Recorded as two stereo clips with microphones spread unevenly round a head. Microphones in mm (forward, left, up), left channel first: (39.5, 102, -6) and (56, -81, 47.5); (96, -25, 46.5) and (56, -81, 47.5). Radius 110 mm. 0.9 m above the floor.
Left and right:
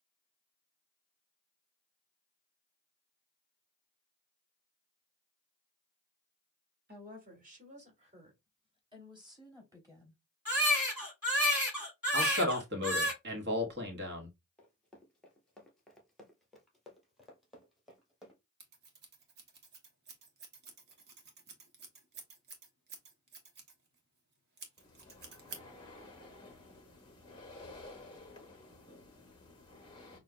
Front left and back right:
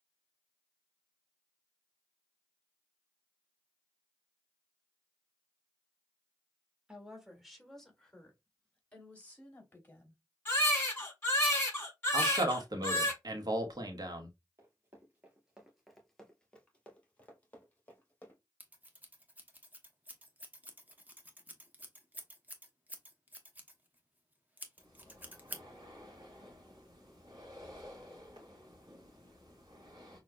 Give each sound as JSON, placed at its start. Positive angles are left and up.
{"t": 6.9, "sound": "a woman speaking", "azimuth_deg": -45, "distance_m": 1.8}
{"t": 10.4, "sound": "a baby crying", "azimuth_deg": -5, "distance_m": 3.5}
{"t": 12.1, "sound": "a man speaking", "azimuth_deg": -125, "distance_m": 1.2}
{"t": 14.6, "sound": "running footsteps", "azimuth_deg": -160, "distance_m": 1.0}
{"t": 18.6, "sound": "scissors", "azimuth_deg": -60, "distance_m": 1.0}
{"t": 24.8, "sound": "breathing", "azimuth_deg": 170, "distance_m": 0.9}